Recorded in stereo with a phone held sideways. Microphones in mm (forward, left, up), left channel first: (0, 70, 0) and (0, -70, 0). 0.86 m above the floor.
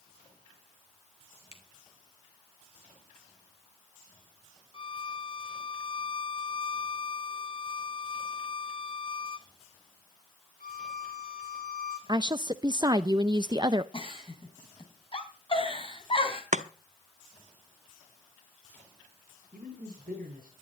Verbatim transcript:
I shall sit beside you and use the other. Even his bitterness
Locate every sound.
1.5 s a finger snap: 45° left (ahead or behind), 3 m
4.7 s a violin: 35° left (ahead or behind), 0.7 m
10.6 s a violin: 70° left (ahead or behind), 2.5 m
12.1 s a woman speaking: 30° right (ahead or behind), 0.5 m
13.9 s a giggle: 40° left (ahead or behind), 3 m
16.5 s chopping: 60° right (ahead or behind), 1.0 m
19.5 s a man speaking: 85° right, 3 m